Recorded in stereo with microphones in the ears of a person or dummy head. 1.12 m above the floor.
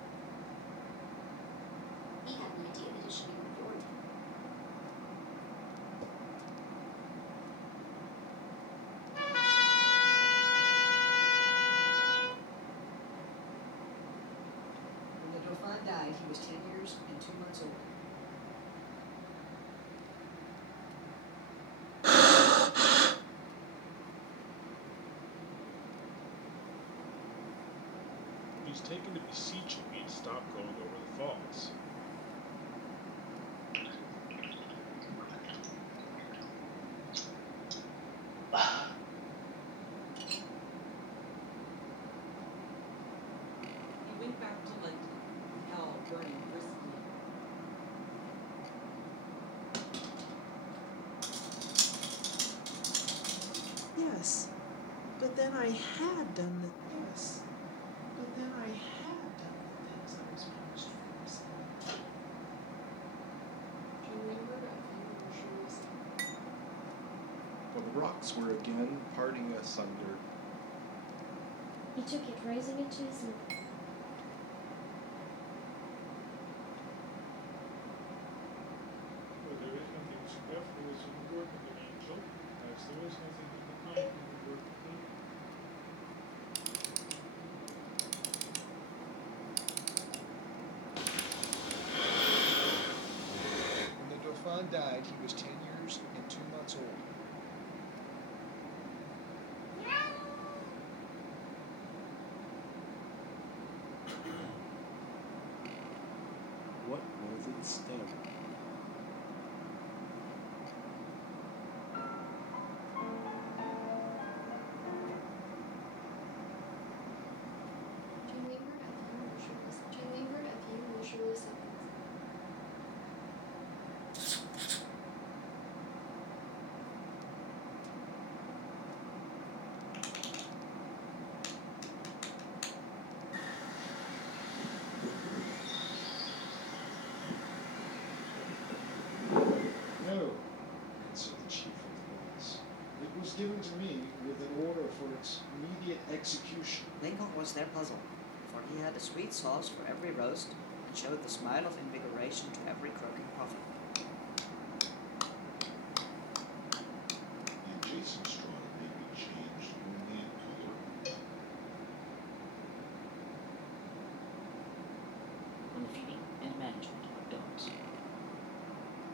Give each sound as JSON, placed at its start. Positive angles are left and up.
{"t": 2.2, "sound": "a woman speaking", "side_deg": 35, "distance_m": 3.0}
{"t": 6.0, "sound": "a drawer", "side_deg": -55, "distance_m": 4.5}
{"t": 9.1, "sound": "a trumpet", "side_deg": 40, "distance_m": 3.5}
{"t": 15.2, "sound": "a man speaking", "side_deg": -90, "distance_m": 5.0}
{"t": 22.0, "sound": "breathing", "side_deg": -45, "distance_m": 0.5}
{"t": 28.6, "sound": "a man speaking", "side_deg": 5, "distance_m": 0.6}
{"t": 33.7, "sound": "a gasp", "side_deg": -55, "distance_m": 3.5}
{"t": 40.2, "sound": "a clink", "side_deg": -35, "distance_m": 0.7}
{"t": 44.0, "sound": "a woman speaking", "side_deg": -65, "distance_m": 2.0}
{"t": 49.7, "sound": "a clunk", "side_deg": -25, "distance_m": 0.8}
{"t": 51.2, "sound": "typing on a keyboard", "side_deg": -70, "distance_m": 2.5}
{"t": 54.0, "sound": "a woman speaking", "side_deg": 65, "distance_m": 0.8}
{"t": 56.9, "sound": "a woman speaking", "side_deg": -80, "distance_m": 5.0}
{"t": 61.8, "sound": "a microwave", "side_deg": 30, "distance_m": 3.5}
{"t": 64.0, "sound": "a woman speaking", "side_deg": -45, "distance_m": 2.5}
{"t": 66.2, "sound": "cutlery clinking", "side_deg": -75, "distance_m": 0.7}
{"t": 67.7, "sound": "a man speaking", "side_deg": -60, "distance_m": 0.9}
{"t": 72.0, "sound": "a woman speaking", "side_deg": 0, "distance_m": 1.0}
{"t": 73.5, "sound": "cutlery clinking", "side_deg": -40, "distance_m": 1.2}
{"t": 79.4, "sound": "a man speaking", "side_deg": -45, "distance_m": 1.5}
{"t": 84.0, "sound": "a cowbell", "side_deg": 15, "distance_m": 1.2}
{"t": 86.5, "sound": "a camera shutter", "side_deg": -60, "distance_m": 0.9}
{"t": 91.0, "sound": "breathing", "side_deg": 30, "distance_m": 1.7}
{"t": 94.0, "sound": "a man speaking", "side_deg": -40, "distance_m": 0.9}
{"t": 99.7, "sound": "a cat meowing", "side_deg": 30, "distance_m": 4.0}
{"t": 104.1, "sound": "throat clearing", "side_deg": 40, "distance_m": 2.0}
{"t": 106.8, "sound": "a man speaking", "side_deg": 10, "distance_m": 0.5}
{"t": 111.9, "sound": "a piano", "side_deg": 40, "distance_m": 1.0}
{"t": 118.3, "sound": "a woman speaking", "side_deg": -70, "distance_m": 1.8}
{"t": 119.9, "sound": "a woman speaking", "side_deg": 35, "distance_m": 2.5}
{"t": 124.1, "sound": "writing", "side_deg": -55, "distance_m": 1.0}
{"t": 129.9, "sound": "tapping", "side_deg": 65, "distance_m": 1.6}
{"t": 133.3, "sound": "a bird", "side_deg": 60, "distance_m": 2.0}
{"t": 140.0, "sound": "a man speaking", "side_deg": 15, "distance_m": 1.3}
{"t": 147.0, "sound": "a man speaking", "side_deg": 50, "distance_m": 0.9}
{"t": 153.9, "sound": "a clap", "side_deg": 85, "distance_m": 0.8}
{"t": 157.6, "sound": "a man speaking", "side_deg": -55, "distance_m": 2.0}
{"t": 161.1, "sound": "a cowbell", "side_deg": 40, "distance_m": 0.7}
{"t": 165.7, "sound": "a man speaking", "side_deg": -5, "distance_m": 2.0}